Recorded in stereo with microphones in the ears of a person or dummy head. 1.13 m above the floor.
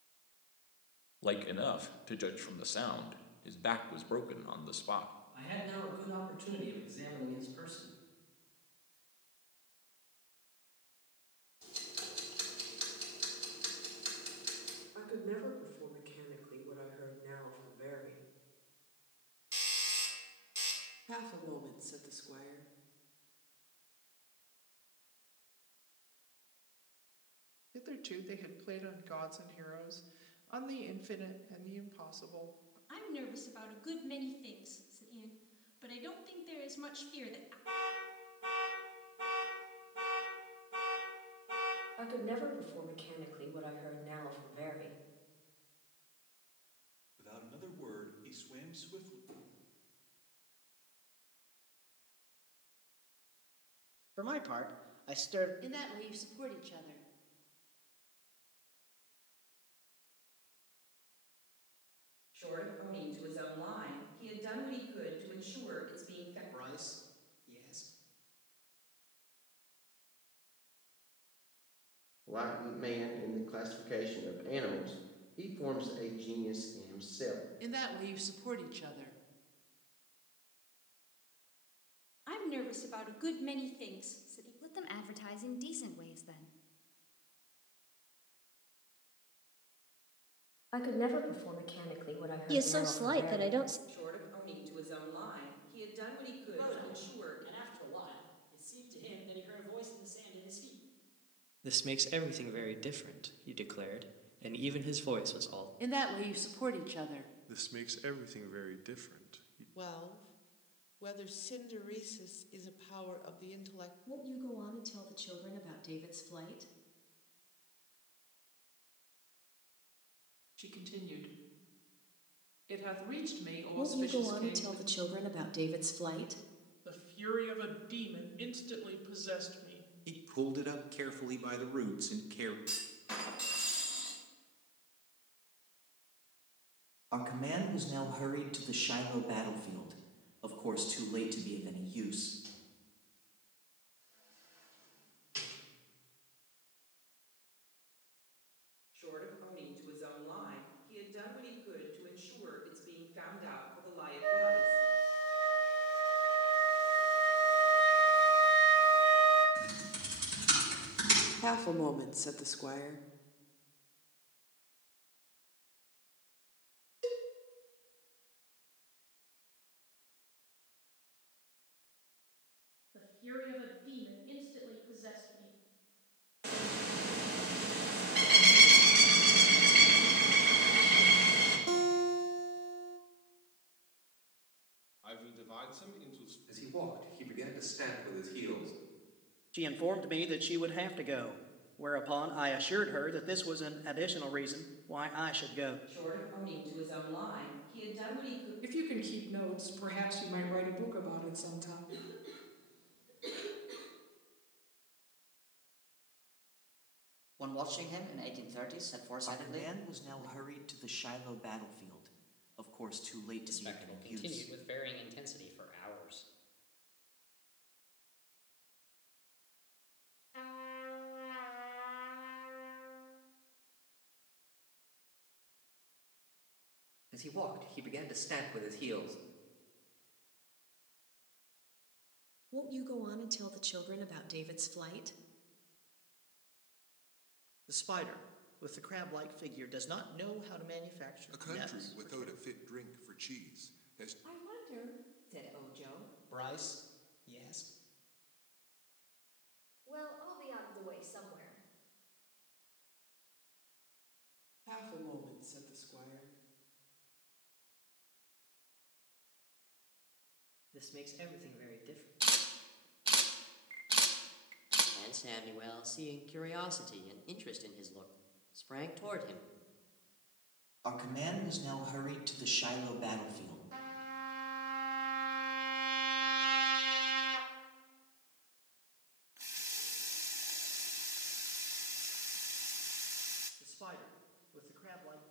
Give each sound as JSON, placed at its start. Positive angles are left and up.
{"t": 1.2, "sound": "a man speaking", "side_deg": 55, "distance_m": 0.5}
{"t": 5.3, "sound": "a man speaking", "side_deg": -75, "distance_m": 4.5}
{"t": 11.6, "sound": "ticking", "side_deg": -30, "distance_m": 3.5}
{"t": 14.9, "sound": "a woman speaking", "side_deg": -70, "distance_m": 4.0}
{"t": 19.5, "sound": "a doorbell", "side_deg": -15, "distance_m": 2.5}
{"t": 21.1, "sound": "a woman speaking", "side_deg": -60, "distance_m": 1.6}
{"t": 27.7, "sound": "a woman speaking", "side_deg": -70, "distance_m": 0.9}
{"t": 32.9, "sound": "a woman speaking", "side_deg": 5, "distance_m": 2.0}
{"t": 37.6, "sound": "an alarm", "side_deg": -70, "distance_m": 3.5}
{"t": 42.0, "sound": "a woman speaking", "side_deg": -35, "distance_m": 4.5}
{"t": 47.2, "sound": "a man speaking", "side_deg": -30, "distance_m": 2.0}
{"t": 49.3, "sound": "a squeak", "side_deg": -65, "distance_m": 2.5}
{"t": 54.2, "sound": "a man speaking", "side_deg": -30, "distance_m": 0.7}
{"t": 55.6, "sound": "a woman speaking", "side_deg": -55, "distance_m": 1.8}
{"t": 62.3, "sound": "a woman speaking", "side_deg": -65, "distance_m": 4.0}
{"t": 66.5, "sound": "a man speaking", "side_deg": -70, "distance_m": 3.0}
{"t": 72.3, "sound": "a man speaking", "side_deg": 0, "distance_m": 1.1}
{"t": 77.6, "sound": "a woman speaking", "side_deg": -55, "distance_m": 1.1}
{"t": 82.3, "sound": "a woman speaking", "side_deg": 5, "distance_m": 0.8}
{"t": 84.6, "sound": "a woman speaking", "side_deg": 65, "distance_m": 0.6}
{"t": 90.7, "sound": "a woman speaking", "side_deg": 15, "distance_m": 1.4}
{"t": 92.5, "sound": "a woman speaking", "side_deg": -20, "distance_m": 0.6}
{"t": 93.9, "sound": "a woman speaking", "side_deg": -75, "distance_m": 4.0}
{"t": 96.4, "sound": "a man speaking", "side_deg": -85, "distance_m": 4.0}
{"t": 101.6, "sound": "a man speaking", "side_deg": -35, "distance_m": 0.6}
{"t": 105.8, "sound": "a woman speaking", "side_deg": -10, "distance_m": 0.5}
{"t": 107.5, "sound": "a man speaking", "side_deg": -70, "distance_m": 0.6}
{"t": 109.8, "sound": "a woman speaking", "side_deg": 40, "distance_m": 0.6}
{"t": 114.1, "sound": "a woman speaking", "side_deg": 10, "distance_m": 1.7}
{"t": 120.6, "sound": "a woman speaking", "side_deg": -85, "distance_m": 2.0}
{"t": 123.8, "sound": "a woman speaking", "side_deg": -20, "distance_m": 0.6}
{"t": 126.8, "sound": "a woman speaking", "side_deg": -45, "distance_m": 1.8}
{"t": 130.1, "sound": "a man speaking", "side_deg": -70, "distance_m": 0.8}
{"t": 132.7, "sound": "a clunk", "side_deg": -5, "distance_m": 3.0}
{"t": 137.1, "sound": "a man speaking", "side_deg": -30, "distance_m": 1.6}
{"t": 142.4, "sound": "a rattle", "side_deg": -15, "distance_m": 1.2}
{"t": 148.9, "sound": "a woman speaking", "side_deg": -80, "distance_m": 4.5}
{"t": 154.2, "sound": "a flute", "side_deg": -75, "distance_m": 4.5}
{"t": 159.6, "sound": "typing on a keyboard", "side_deg": -85, "distance_m": 4.5}
{"t": 161.4, "sound": "a woman speaking", "side_deg": 15, "distance_m": 0.6}
{"t": 167.0, "sound": "a cowbell", "side_deg": -75, "distance_m": 2.0}
{"t": 172.9, "sound": "a woman speaking", "side_deg": -70, "distance_m": 2.0}
{"t": 176.4, "sound": "a bird", "side_deg": -55, "distance_m": 1.5}
{"t": 181.7, "sound": "a guitar", "side_deg": -30, "distance_m": 0.7}
{"t": 185.0, "sound": "a man speaking", "side_deg": 0, "distance_m": 1.8}
{"t": 186.5, "sound": "a man speaking", "side_deg": -80, "distance_m": 3.0}
{"t": 189.5, "sound": "a man speaking", "side_deg": -10, "distance_m": 0.6}
{"t": 195.9, "sound": "a woman speaking", "side_deg": -30, "distance_m": 4.5}
{"t": 198.6, "sound": "a woman speaking", "side_deg": -75, "distance_m": 2.5}
{"t": 201.9, "sound": "a cough", "side_deg": -60, "distance_m": 1.6}
{"t": 207.4, "sound": "a man speaking", "side_deg": -20, "distance_m": 1.2}
{"t": 209.3, "sound": "a man speaking", "side_deg": -5, "distance_m": 0.7}
{"t": 213.5, "sound": "a man speaking", "side_deg": 30, "distance_m": 0.7}
{"t": 220.3, "sound": "a trumpet", "side_deg": 40, "distance_m": 0.9}
{"t": 227.1, "sound": "a man speaking", "side_deg": -60, "distance_m": 1.2}
{"t": 232.5, "sound": "a woman speaking", "side_deg": -55, "distance_m": 0.8}
{"t": 237.7, "sound": "a man speaking", "side_deg": -45, "distance_m": 0.6}
{"t": 241.3, "sound": "a man speaking", "side_deg": -50, "distance_m": 0.6}
{"t": 244.2, "sound": "a woman speaking", "side_deg": -55, "distance_m": 1.3}
{"t": 246.3, "sound": "a man speaking", "side_deg": 25, "distance_m": 1.0}
{"t": 249.9, "sound": "a woman speaking", "side_deg": -55, "distance_m": 3.0}
{"t": 254.7, "sound": "a woman speaking", "side_deg": -45, "distance_m": 2.5}
{"t": 260.7, "sound": "a man speaking", "side_deg": -60, "distance_m": 1.1}
{"t": 262.2, "sound": "a camera shutter", "side_deg": -35, "distance_m": 0.6}
{"t": 264.9, "sound": "a man speaking", "side_deg": 10, "distance_m": 0.7}
{"t": 270.8, "sound": "a man speaking", "side_deg": -25, "distance_m": 2.0}
{"t": 273.7, "sound": "a trumpet", "side_deg": -50, "distance_m": 1.4}
{"t": 279.4, "sound": "a running tap", "side_deg": -15, "distance_m": 0.5}
{"t": 283.6, "sound": "a man speaking", "side_deg": -65, "distance_m": 1.2}